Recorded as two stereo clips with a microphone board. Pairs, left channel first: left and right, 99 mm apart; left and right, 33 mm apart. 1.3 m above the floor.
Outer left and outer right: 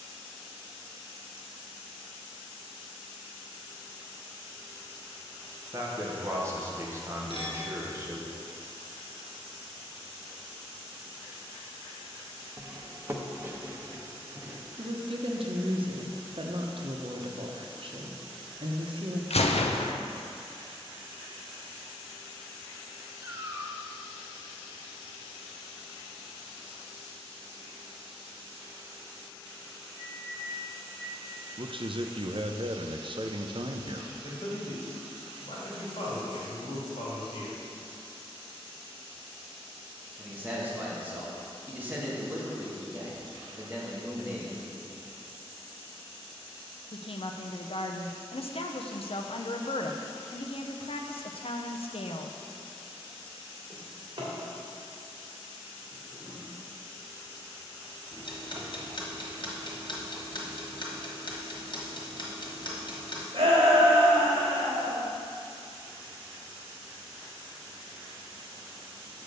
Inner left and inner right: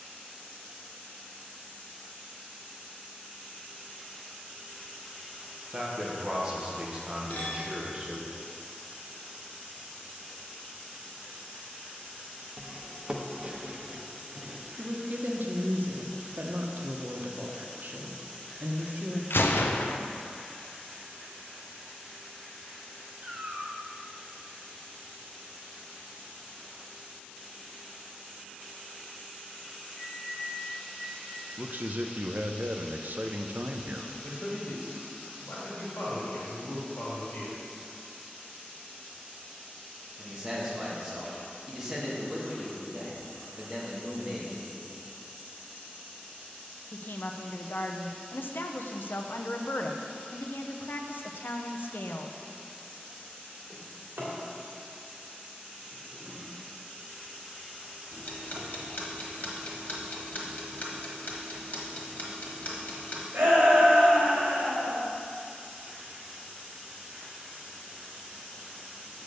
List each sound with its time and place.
5.7 s a man speaking: 25° right (ahead or behind), 1.3 m
7.3 s a clink: 60° left (ahead or behind), 2 m
12.6 s cutlery clinking: 25° right (ahead or behind), 0.7 m
14.8 s a woman speaking: 60° right (ahead or behind), 0.8 m
19.3 s a gunshot: 80° left, 0.5 m
23.2 s a cat meowing: 25° right (ahead or behind), 0.8 m
30.0 s a flute: 60° left (ahead or behind), 1.5 m
31.6 s a man speaking: 55° right (ahead or behind), 0.5 m
34.2 s a man speaking: 65° left (ahead or behind), 2.5 m
40.2 s a man speaking: 15° right (ahead or behind), 2.0 m
46.9 s a woman speaking: 65° left (ahead or behind), 0.7 m
53.7 s a drawer: 55° right (ahead or behind), 2.5 m
58.1 s ticking: 50° left (ahead or behind), 1.3 m
63.3 s a shout: 60° right (ahead or behind), 3 m